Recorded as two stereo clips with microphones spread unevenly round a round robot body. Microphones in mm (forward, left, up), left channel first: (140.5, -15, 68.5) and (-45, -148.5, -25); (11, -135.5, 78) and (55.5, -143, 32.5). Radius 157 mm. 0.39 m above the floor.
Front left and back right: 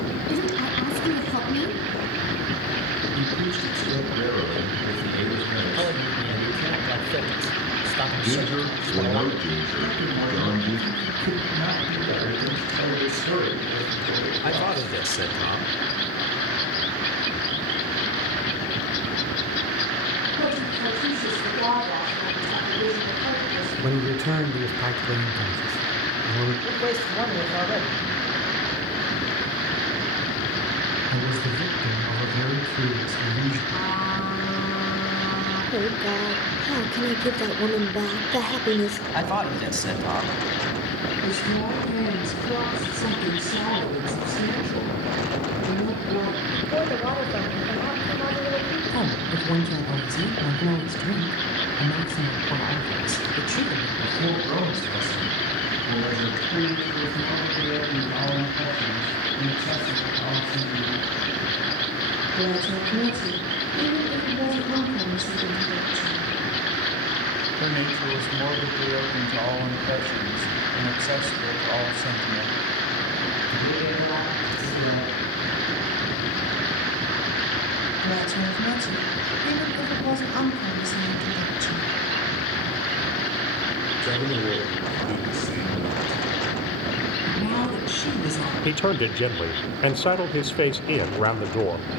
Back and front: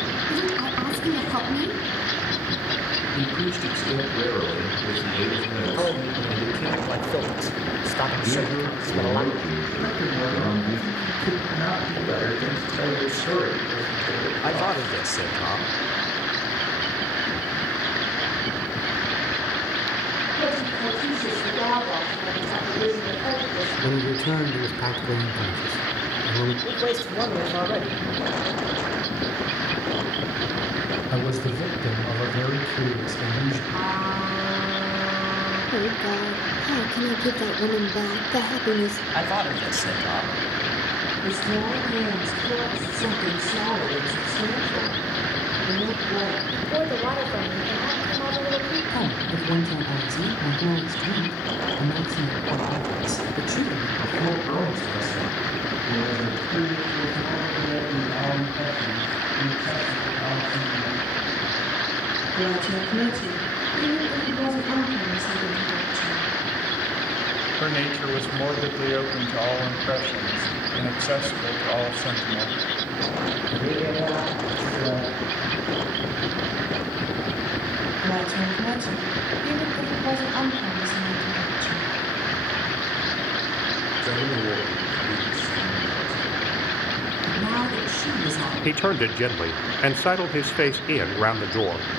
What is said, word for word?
Didn't I ask you to help me? Acoustic step rarely with the aid of medicine. Oh, you can't like filters. Stop and shake. Ginger or no ginger, John Ginger. Could not be better than to tell this story. I thought of this, said Tom. When he returned, it was practically unconscious. We've wasted one wish already. I was the victim of a very curious illusion. Oh God, how can I give that woman back the happiness? I thought of this, said Tom. Her strong hands clutched something solid and substantial. You poured the water from me and out came all the little people. Oh, if one can't always eat, one can always drink. A maximum of one objects. The treatment. The four girls, yes. There was a clear difficulty in all impressions, incessant constantly. Well, to a committee, even if it wasn't unconvincing to her nature was morbidly open to all impressions, inaccessible to all sentiment. Well, to a committee, even if it wasn't unconvincing to He turned it gently and sidled his face in round the door.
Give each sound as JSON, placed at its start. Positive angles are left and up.
{"t": 0.3, "sound": "a woman speaking", "azimuth_deg": -15, "distance_m": 3.0}
{"t": 3.2, "sound": "a man speaking", "azimuth_deg": -145, "distance_m": 5.0}
{"t": 5.7, "sound": "a man speaking", "azimuth_deg": -130, "distance_m": 1.9}
{"t": 8.2, "sound": "a man speaking", "azimuth_deg": 130, "distance_m": 3.0}
{"t": 9.8, "sound": "a man speaking", "azimuth_deg": -170, "distance_m": 6.0}
{"t": 14.4, "sound": "a man speaking", "azimuth_deg": 80, "distance_m": 0.8}
{"t": 20.4, "sound": "a woman speaking", "azimuth_deg": 175, "distance_m": 9.0}
{"t": 23.8, "sound": "a man speaking", "azimuth_deg": 175, "distance_m": 1.2}
{"t": 26.6, "sound": "a man speaking", "azimuth_deg": -65, "distance_m": 2.0}
{"t": 31.1, "sound": "a man speaking", "azimuth_deg": -175, "distance_m": 2.5}
{"t": 33.7, "sound": "a trumpet", "azimuth_deg": -40, "distance_m": 5.0}
{"t": 35.7, "sound": "a woman speaking", "azimuth_deg": 180, "distance_m": 0.8}
{"t": 39.1, "sound": "a man speaking", "azimuth_deg": -60, "distance_m": 2.5}
{"t": 41.2, "sound": "a woman speaking", "azimuth_deg": 15, "distance_m": 7.0}
{"t": 46.5, "sound": "a woman speaking", "azimuth_deg": -50, "distance_m": 2.0}
{"t": 48.9, "sound": "a woman speaking", "azimuth_deg": 130, "distance_m": 1.5}
{"t": 54.0, "sound": "a man speaking", "azimuth_deg": 170, "distance_m": 5.0}
{"t": 56.5, "sound": "a man speaking", "azimuth_deg": 105, "distance_m": 3.0}
{"t": 62.4, "sound": "a woman speaking", "azimuth_deg": -85, "distance_m": 6.5}
{"t": 67.6, "sound": "a man speaking", "azimuth_deg": -95, "distance_m": 2.5}
{"t": 73.5, "sound": "a man speaking", "azimuth_deg": 45, "distance_m": 8.0}
{"t": 78.0, "sound": "a woman speaking", "azimuth_deg": 15, "distance_m": 2.5}
{"t": 84.0, "sound": "a man speaking", "azimuth_deg": -60, "distance_m": 7.5}
{"t": 87.3, "sound": "a woman speaking", "azimuth_deg": -15, "distance_m": 4.0}
{"t": 88.7, "sound": "a man speaking", "azimuth_deg": -60, "distance_m": 0.8}